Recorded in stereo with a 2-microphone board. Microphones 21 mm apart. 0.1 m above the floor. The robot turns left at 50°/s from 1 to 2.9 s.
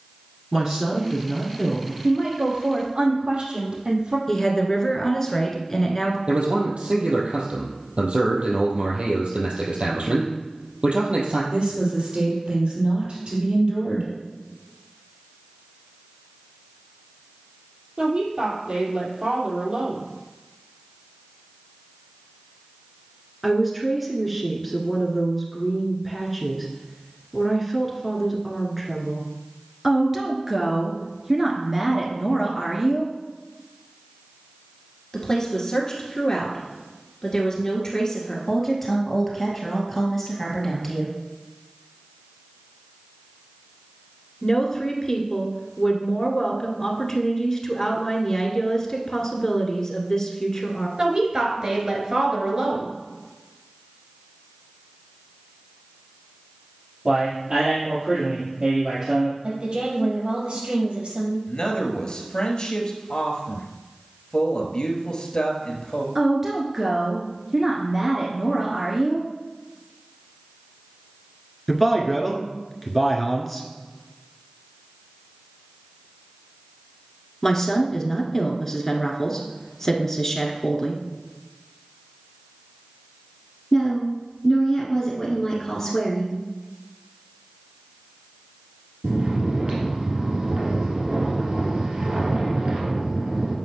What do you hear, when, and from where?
0.5 s a woman speaking: 15° right (ahead or behind), 1.3 m; by 1.9 s centre (ahead or behind), 1.3 m
2.0 s a woman speaking: 70° right, 2.5 m; by 4.2 s 115° right, 2.5 m
4.3 s a woman speaking: 20° left (ahead or behind), 1.1 m
6.3 s a man speaking: 65° right (ahead or behind), 3 m
11.5 s a woman speaking: 50° right (ahead or behind), 3 m
18.0 s a woman speaking: 50° right (ahead or behind), 3 m
23.4 s a woman speaking: 5° right (ahead or behind), 1.3 m
29.8 s a woman speaking: 10° right (ahead or behind), 1.2 m
35.1 s a woman speaking: 30° left (ahead or behind), 1.9 m
38.5 s a woman speaking: 10° left (ahead or behind), 2.5 m
44.4 s a woman speaking: 25° left (ahead or behind), 1.2 m
51.0 s a woman speaking: 35° right (ahead or behind), 1.9 m
57.0 s a man speaking: 40° right (ahead or behind), 2.5 m
59.4 s a woman speaking: 60° right (ahead or behind), 3 m
61.5 s a man speaking: 45° left (ahead or behind), 1.5 m
66.2 s a woman speaking: 20° right (ahead or behind), 1.2 m
71.7 s a man speaking: centre (ahead or behind), 1.1 m
77.4 s a woman speaking: 15° left (ahead or behind), 1.1 m
83.7 s a woman speaking: 15° left (ahead or behind), 1.2 m
89.0 s snoring: 50° right (ahead or behind), 2.5 m